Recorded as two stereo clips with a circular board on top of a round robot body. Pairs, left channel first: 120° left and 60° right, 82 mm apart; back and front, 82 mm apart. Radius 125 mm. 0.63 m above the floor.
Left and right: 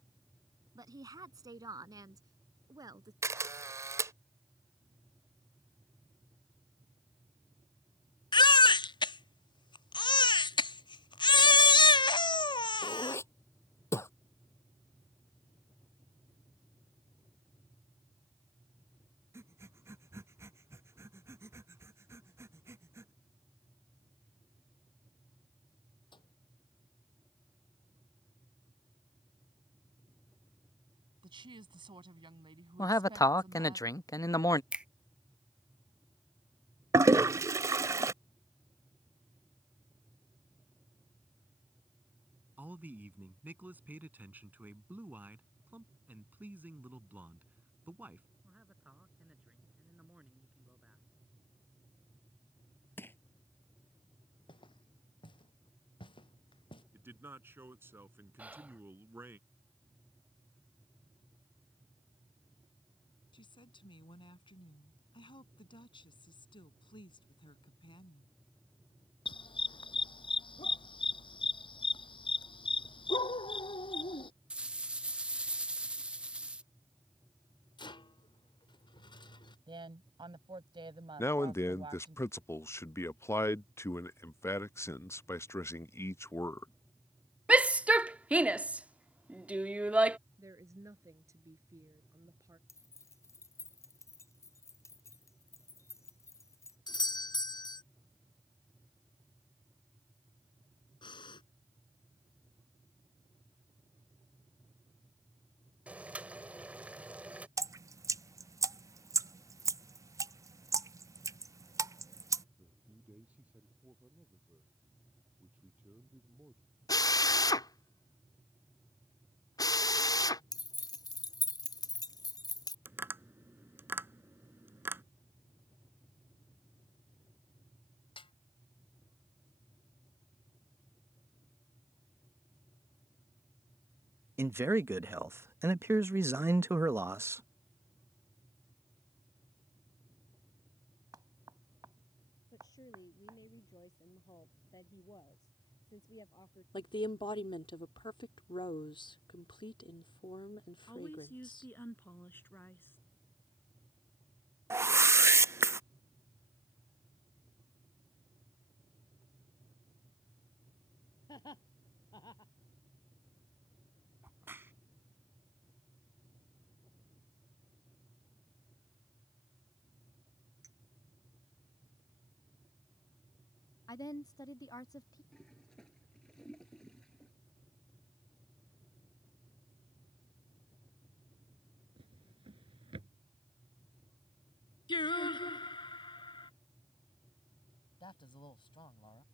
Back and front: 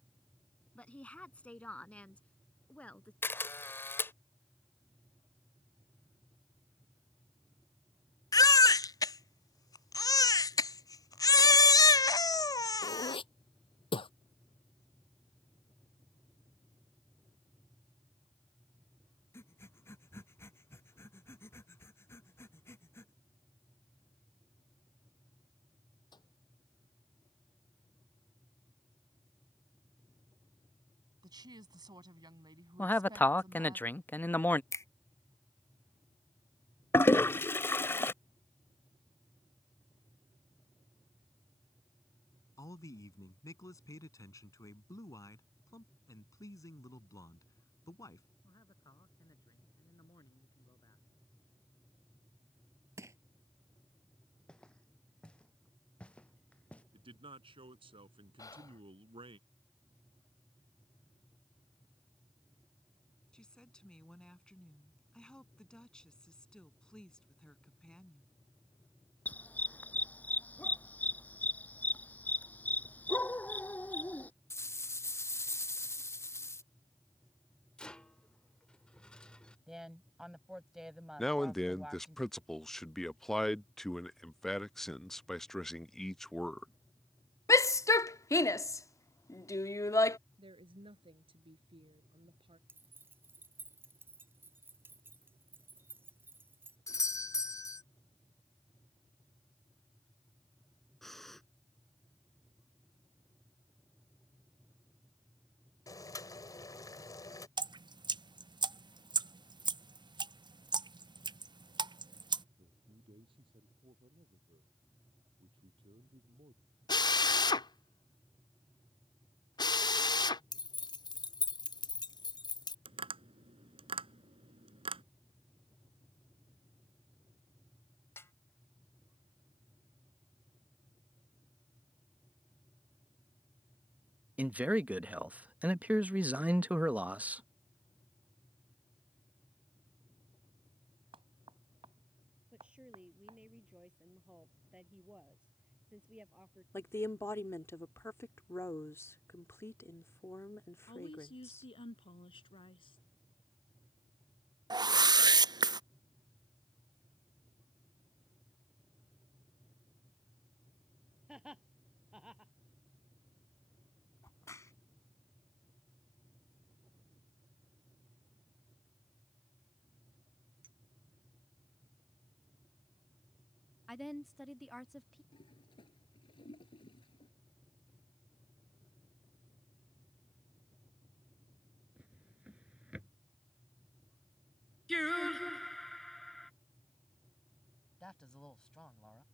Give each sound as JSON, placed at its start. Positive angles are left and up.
{"t": 0.8, "sound": "a woman speaking", "azimuth_deg": -105}
{"t": 3.2, "sound": "a camera shutter", "azimuth_deg": -115}
{"t": 8.3, "sound": "a baby crying", "azimuth_deg": 140}
{"t": 12.8, "sound": "throat clearing", "azimuth_deg": 180}
{"t": 19.3, "sound": "breathing", "azimuth_deg": -120}
{"t": 26.1, "sound": "a microwave", "azimuth_deg": 145}
{"t": 31.2, "sound": "a woman speaking", "azimuth_deg": -40}
{"t": 32.8, "sound": "a man speaking", "azimuth_deg": 125}
{"t": 34.7, "sound": "a finger snap", "azimuth_deg": -135}
{"t": 36.9, "sound": "a toilet flushing", "azimuth_deg": -115}
{"t": 42.6, "sound": "a man speaking", "azimuth_deg": -130}
{"t": 48.4, "sound": "a man speaking", "azimuth_deg": -135}
{"t": 53.0, "sound": "crushing", "azimuth_deg": 55}
{"t": 54.5, "sound": "footsteps", "azimuth_deg": 100}
{"t": 56.9, "sound": "a man speaking", "azimuth_deg": 5}
{"t": 58.4, "sound": "whispering", "azimuth_deg": -135}
{"t": 63.3, "sound": "a woman speaking", "azimuth_deg": 100}
{"t": 69.2, "sound": "a dog barking", "azimuth_deg": 110}
{"t": 74.5, "sound": "a rattle", "azimuth_deg": -135}
{"t": 77.8, "sound": "a rattle", "azimuth_deg": 100}
{"t": 79.7, "sound": "a woman speaking", "azimuth_deg": -85}
{"t": 81.2, "sound": "a man speaking", "azimuth_deg": 100}
{"t": 87.5, "sound": "a shout", "azimuth_deg": -135}
{"t": 90.4, "sound": "a woman speaking", "azimuth_deg": -10}
{"t": 92.7, "sound": "keys jangling", "azimuth_deg": 65}
{"t": 96.9, "sound": "a doorbell", "azimuth_deg": 135}
{"t": 101.0, "sound": "breathing", "azimuth_deg": 90}
{"t": 105.9, "sound": "boiling", "azimuth_deg": -135}
{"t": 107.6, "sound": "dripping", "azimuth_deg": -15}
{"t": 112.6, "sound": "a man speaking", "azimuth_deg": 10}
{"t": 116.9, "sound": "a drill", "azimuth_deg": 155}
{"t": 120.5, "sound": "keys jangling", "azimuth_deg": 155}
{"t": 122.8, "sound": "tapping", "azimuth_deg": 5}
{"t": 128.2, "sound": "a snare drum", "azimuth_deg": 120}
{"t": 134.4, "sound": "a man speaking", "azimuth_deg": -55}
{"t": 141.1, "sound": "knocking", "azimuth_deg": -15}
{"t": 142.5, "sound": "a woman speaking", "azimuth_deg": 75}
{"t": 146.7, "sound": "a woman speaking", "azimuth_deg": 120}
{"t": 150.9, "sound": "a woman speaking", "azimuth_deg": -175}
{"t": 154.7, "sound": "a whoosh", "azimuth_deg": -10}
{"t": 161.3, "sound": "laughter", "azimuth_deg": 80}
{"t": 164.2, "sound": "a crack", "azimuth_deg": -125}
{"t": 170.6, "sound": "a clink", "azimuth_deg": -10}
{"t": 173.9, "sound": "a woman speaking", "azimuth_deg": 90}
{"t": 175.3, "sound": "a toilet flushing", "azimuth_deg": -160}
{"t": 182.0, "sound": "a drawer", "azimuth_deg": -75}
{"t": 184.9, "sound": "singing", "azimuth_deg": 95}
{"t": 188.0, "sound": "a man speaking", "azimuth_deg": 100}